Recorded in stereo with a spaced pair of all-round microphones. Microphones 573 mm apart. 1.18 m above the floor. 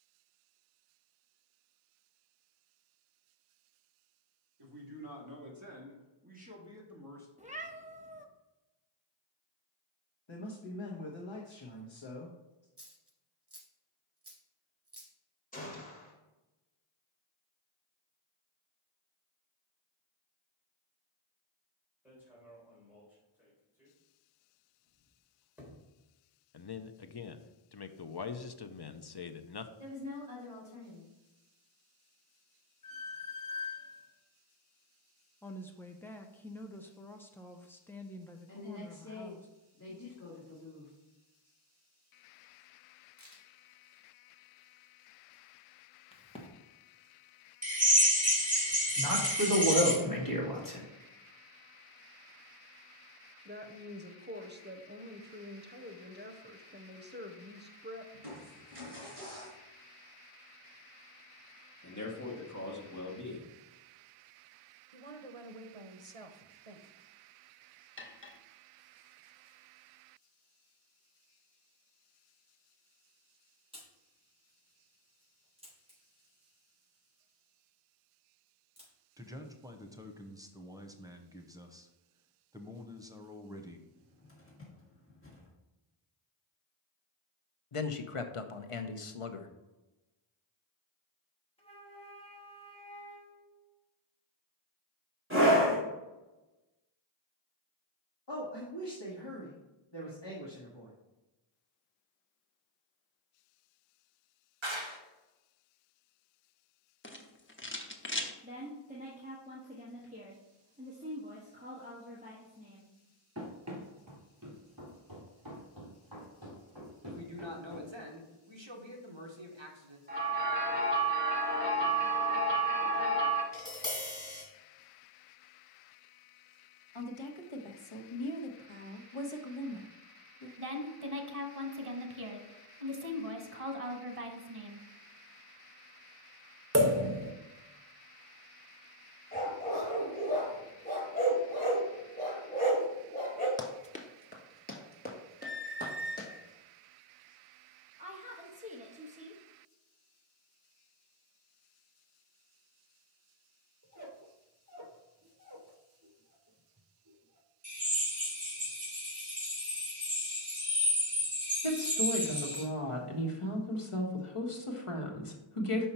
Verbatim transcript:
If we do not know its end, we shall be at the mercy. There must be men where the lights shine, so. Then camera on mulch, take two. And then again, to make the wisest of men say that nothing. There was no other alternative. On his way back, he noticed Rostov standing by the and corner the next of the day, house. They did go to the Louvre. Not for the world, my dear Watson. That means, of course, that only through intelligent effort can they serve each breath. And therefore the cause of well-being. He wanted to run away by himself, I think. To judge by the tokens the wise man gives us, the mourners are all ready. Then she crept up on Andy Slugger. Oh, I wish they'd hurry. There was anguish in her voice. Then the nightcap once again appeared, and the same voice called Oliver by his name. If we do not know its end, we shall be at the mercy of accidents. On the deck of the vessel, near the prow, was a glimmer. Then the nightcap once again appeared, and the same voice called Oliver by his name. His story got abroad, and he found himself with hosts of friends who gave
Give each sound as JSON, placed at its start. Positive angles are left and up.
{"t": 4.6, "sound": "a man speaking", "side_deg": -40, "distance_m": 2.0}
{"t": 7.4, "sound": "a cat meowing", "side_deg": -15, "distance_m": 0.6}
{"t": 10.3, "sound": "a man speaking", "side_deg": 50, "distance_m": 1.1}
{"t": 12.8, "sound": "a dropped coin", "side_deg": -25, "distance_m": 1.4}
{"t": 15.5, "sound": "a gunshot", "side_deg": 15, "distance_m": 1.8}
{"t": 22.1, "sound": "hammering", "side_deg": -5, "distance_m": 3.0}
{"t": 26.5, "sound": "a man speaking", "side_deg": 45, "distance_m": 0.6}
{"t": 29.8, "sound": "a woman speaking", "side_deg": -65, "distance_m": 3.0}
{"t": 32.8, "sound": "a squeak", "side_deg": 35, "distance_m": 1.7}
{"t": 35.4, "sound": "a woman speaking", "side_deg": 5, "distance_m": 0.5}
{"t": 38.5, "sound": "a woman speaking", "side_deg": 25, "distance_m": 2.0}
{"t": 43.2, "sound": "a crack", "side_deg": -30, "distance_m": 2.0}
{"t": 46.1, "sound": "a crack", "side_deg": 10, "distance_m": 1.3}
{"t": 47.6, "sound": "a drill", "side_deg": -15, "distance_m": 1.7}
{"t": 49.0, "sound": "a man speaking", "side_deg": 35, "distance_m": 2.0}
{"t": 53.5, "sound": "a woman speaking", "side_deg": -20, "distance_m": 0.7}
{"t": 58.1, "sound": "crushing", "side_deg": -70, "distance_m": 3.5}
{"t": 61.8, "sound": "a man speaking", "side_deg": 30, "distance_m": 1.7}
{"t": 64.9, "sound": "a woman speaking", "side_deg": -70, "distance_m": 0.9}
{"t": 68.0, "sound": "cutlery clinking", "side_deg": 20, "distance_m": 0.7}
{"t": 73.7, "sound": "a crack", "side_deg": -10, "distance_m": 3.5}
{"t": 79.2, "sound": "a man speaking", "side_deg": -5, "distance_m": 0.7}
{"t": 83.9, "sound": "a cupboard door", "side_deg": 20, "distance_m": 2.5}
{"t": 87.7, "sound": "a man speaking", "side_deg": 65, "distance_m": 0.8}
{"t": 91.6, "sound": "a flute", "side_deg": 10, "distance_m": 1.8}
{"t": 95.3, "sound": "a scream", "side_deg": -20, "distance_m": 3.5}
{"t": 98.3, "sound": "a man speaking", "side_deg": 45, "distance_m": 1.5}
{"t": 104.6, "sound": "a clap", "side_deg": -50, "distance_m": 1.3}
{"t": 107.0, "sound": "a rattle", "side_deg": 20, "distance_m": 0.8}
{"t": 108.4, "sound": "a woman speaking", "side_deg": -15, "distance_m": 1.4}
{"t": 113.3, "sound": "running footsteps", "side_deg": -25, "distance_m": 1.5}
{"t": 117.0, "sound": "a man speaking", "side_deg": -50, "distance_m": 1.4}
{"t": 120.1, "sound": "a bell", "side_deg": -15, "distance_m": 1.4}
{"t": 123.5, "sound": "tapping", "side_deg": 40, "distance_m": 3.0}
{"t": 127.0, "sound": "a woman speaking", "side_deg": 55, "distance_m": 1.1}
{"t": 130.6, "sound": "a woman speaking", "side_deg": -85, "distance_m": 1.1}
{"t": 136.7, "sound": "a pop", "side_deg": -30, "distance_m": 0.5}
{"t": 139.3, "sound": "a dog barking", "side_deg": 15, "distance_m": 2.5}
{"t": 143.6, "sound": "running footsteps", "side_deg": 5, "distance_m": 1.1}
{"t": 145.4, "sound": "a squeak", "side_deg": -45, "distance_m": 0.8}
{"t": 148.0, "sound": "a woman speaking", "side_deg": -10, "distance_m": 1.1}
{"t": 153.8, "sound": "a squeak", "side_deg": -30, "distance_m": 1.4}
{"t": 157.6, "sound": "a drill", "side_deg": -15, "distance_m": 4.0}
{"t": 161.6, "sound": "a woman speaking", "side_deg": 60, "distance_m": 1.4}